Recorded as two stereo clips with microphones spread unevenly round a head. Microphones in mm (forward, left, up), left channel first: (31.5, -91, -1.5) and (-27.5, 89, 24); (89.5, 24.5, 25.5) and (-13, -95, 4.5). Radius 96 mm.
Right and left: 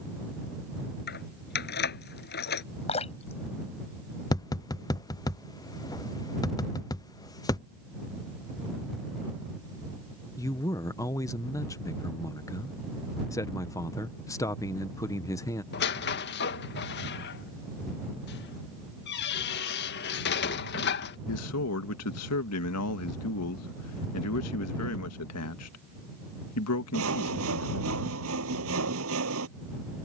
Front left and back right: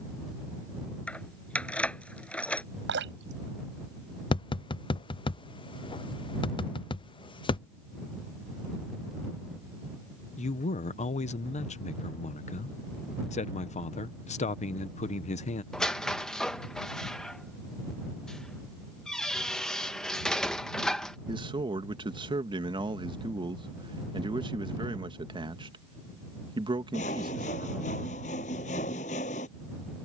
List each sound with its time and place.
1.1 s keys jangling: 35° right
2.9 s dripping: 135° right
4.3 s tapping: 10° right
10.4 s a man speaking: 5° left
15.7 s a squeak: 35° right
21.3 s a man speaking: 70° right
26.9 s sawing: 105° left